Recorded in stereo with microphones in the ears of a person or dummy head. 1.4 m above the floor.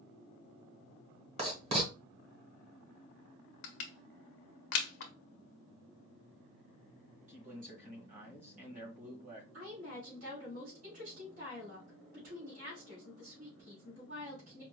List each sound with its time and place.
1.4 s writing: 30° right (ahead or behind), 1.0 m
3.6 s crushing: 65° left (ahead or behind), 0.7 m
7.3 s a man speaking: 40° right (ahead or behind), 1.5 m
9.5 s a woman speaking: 70° right (ahead or behind), 2.5 m